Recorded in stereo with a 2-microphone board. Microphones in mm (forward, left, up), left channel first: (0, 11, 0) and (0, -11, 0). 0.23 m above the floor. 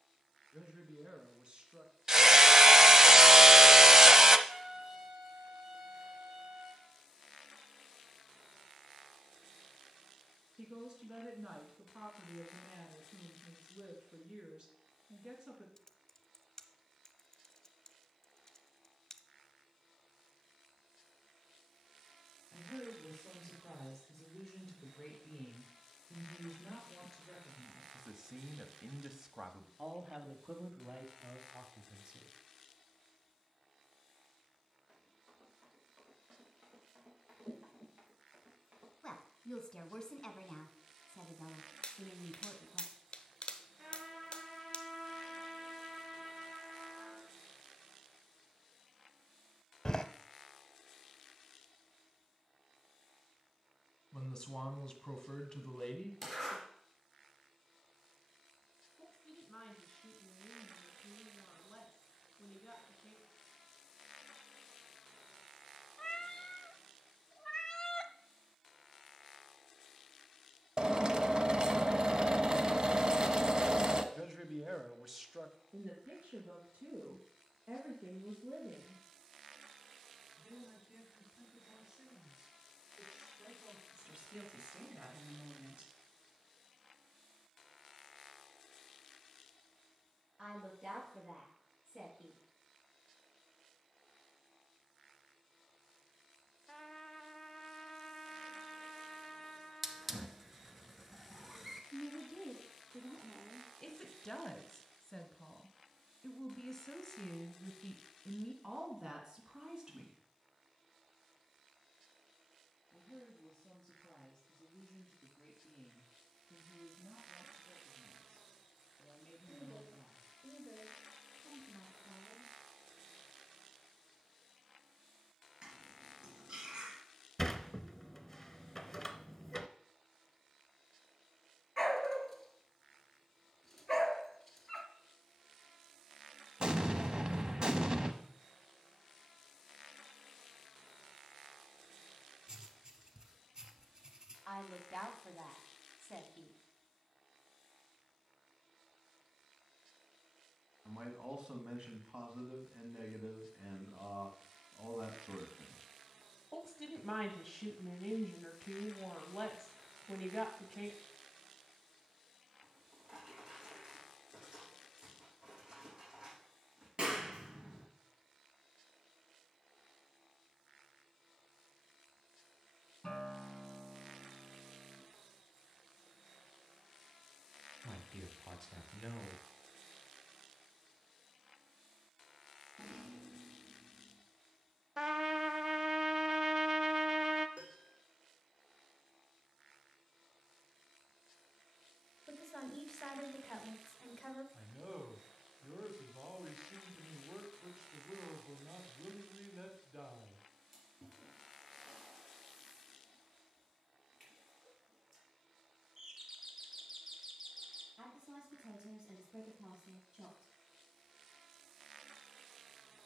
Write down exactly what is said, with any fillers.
He goes to bed at night, the property of the man with whom he's lived for years, and gets up at I heard with some surprise his allusion to the great being, whom he was not wont to recognize. It's a scene of indescribable. All have an equivalent right of occupancy. Well, you'll stare worse than ever now, said Adela, in a report request. When the swan was proffered to the lady, folks didn't mind his shooting the wind on the communion or less when he got to take. Judge Ribeiro was struck. In the picture book, too, everything was living. Then I can't think of my sins. It's like all so still to say that in a moment. I looked out for that, said he. Never did, for that matter. If it does, said Paul, it will be associated with the in all that surprised me. I heard with some surprise his allusion to the great being, whom he was not wont to recognize, but I made him know now. Either, come to my father. I looked out for that, said he. I might also mention positive and negative and uh, all that sort of thing. Folks didn't mind his shooting an engine or two or less when he got the cake. Dear Potsdam, no. Put this on each side of the cutlets and cover. I know. Yours has always seemed to me work which the world will not willingly let die. Add the sliced potatoes and a sprig of parsley, chopped.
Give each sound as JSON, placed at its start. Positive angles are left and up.
{"t": 0.5, "sound": "a man speaking", "side_deg": -45, "distance_m": 2.5}
{"t": 2.1, "sound": "hammering", "side_deg": -25, "distance_m": 0.6}
{"t": 4.5, "sound": "a trumpet", "side_deg": -80, "distance_m": 4.5}
{"t": 10.6, "sound": "a woman speaking", "side_deg": -30, "distance_m": 3.0}
{"t": 15.8, "sound": "typing on a keyboard", "side_deg": 25, "distance_m": 0.7}
{"t": 22.5, "sound": "a woman speaking", "side_deg": 10, "distance_m": 4.5}
{"t": 27.9, "sound": "a man speaking", "side_deg": -20, "distance_m": 1.0}
{"t": 29.8, "sound": "a man speaking", "side_deg": -40, "distance_m": 1.6}
{"t": 34.9, "sound": "running footsteps", "side_deg": -25, "distance_m": 6.5}
{"t": 39.0, "sound": "a woman speaking", "side_deg": 30, "distance_m": 1.4}
{"t": 41.8, "sound": "a pop", "side_deg": 45, "distance_m": 0.9}
{"t": 43.8, "sound": "a trumpet", "side_deg": -15, "distance_m": 4.0}
{"t": 49.9, "sound": "a door slam", "side_deg": 30, "distance_m": 0.7}
{"t": 54.1, "sound": "a man speaking", "side_deg": 30, "distance_m": 1.6}
{"t": 56.2, "sound": "a zipper", "side_deg": 5, "distance_m": 4.0}
{"t": 59.0, "sound": "a woman speaking", "side_deg": 30, "distance_m": 3.0}
{"t": 66.0, "sound": "a cat meowing", "side_deg": 25, "distance_m": 0.8}
{"t": 70.8, "sound": "a drill", "side_deg": -40, "distance_m": 0.8}
{"t": 74.1, "sound": "a man speaking", "side_deg": -10, "distance_m": 1.1}
{"t": 75.7, "sound": "a woman speaking", "side_deg": -70, "distance_m": 5.0}
{"t": 80.4, "sound": "a man speaking", "side_deg": -25, "distance_m": 1.9}
{"t": 83.9, "sound": "a woman speaking", "side_deg": -55, "distance_m": 3.0}
{"t": 90.4, "sound": "a woman speaking", "side_deg": -25, "distance_m": 6.0}
{"t": 96.7, "sound": "a trumpet", "side_deg": 20, "distance_m": 0.7}
{"t": 99.8, "sound": "a hiss", "side_deg": -5, "distance_m": 0.9}
{"t": 101.9, "sound": "a woman speaking", "side_deg": -20, "distance_m": 6.5}
{"t": 103.8, "sound": "a woman speaking", "side_deg": 20, "distance_m": 1.3}
{"t": 108.6, "sound": "a woman speaking", "side_deg": -30, "distance_m": 3.0}
{"t": 112.9, "sound": "a woman speaking", "side_deg": 30, "distance_m": 5.0}
{"t": 119.5, "sound": "a woman speaking", "side_deg": 20, "distance_m": 3.5}
{"t": 125.6, "sound": "cutlery clinking", "side_deg": -35, "distance_m": 2.5}
{"t": 127.4, "sound": "a sliding door", "side_deg": 10, "distance_m": 0.7}
{"t": 131.8, "sound": "a dog barking", "side_deg": 15, "distance_m": 0.9}
{"t": 136.6, "sound": "an explosion", "side_deg": -40, "distance_m": 0.9}
{"t": 142.5, "sound": "writing", "side_deg": -35, "distance_m": 1.4}
{"t": 144.5, "sound": "a woman speaking", "side_deg": 5, "distance_m": 1.5}
{"t": 150.8, "sound": "a man speaking", "side_deg": -40, "distance_m": 1.8}
{"t": 156.5, "sound": "a woman speaking", "side_deg": 0, "distance_m": 1.5}
{"t": 162.6, "sound": "a drawer", "side_deg": -25, "distance_m": 6.0}
{"t": 167.0, "sound": "a clap", "side_deg": -45, "distance_m": 3.5}
{"t": 173.0, "sound": "a guitar", "side_deg": 30, "distance_m": 1.5}
{"t": 177.8, "sound": "a man speaking", "side_deg": 20, "distance_m": 1.0}
{"t": 182.8, "sound": "a rattle", "side_deg": -55, "distance_m": 5.0}
{"t": 185.0, "sound": "a trumpet", "side_deg": -25, "distance_m": 0.8}
{"t": 187.6, "sound": "a piano", "side_deg": -75, "distance_m": 3.0}
{"t": 192.3, "sound": "a woman speaking", "side_deg": 15, "distance_m": 1.7}
{"t": 194.5, "sound": "a man speaking", "side_deg": -20, "distance_m": 1.6}
{"t": 200.7, "sound": "a splash", "side_deg": -5, "distance_m": 5.0}
{"t": 206.0, "sound": "a doorbell", "side_deg": -25, "distance_m": 1.6}
{"t": 208.0, "sound": "a woman speaking", "side_deg": -35, "distance_m": 6.0}